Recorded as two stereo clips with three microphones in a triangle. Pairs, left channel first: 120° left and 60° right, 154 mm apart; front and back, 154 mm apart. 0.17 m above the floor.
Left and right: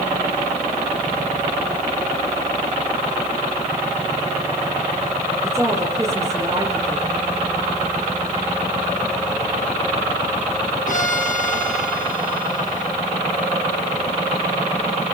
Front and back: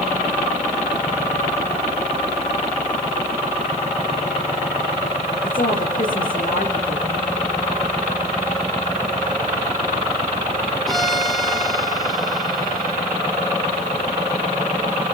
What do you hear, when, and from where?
5.4 s a woman speaking: 10° left, 5 m
10.9 s a violin: 90° left, 3.5 m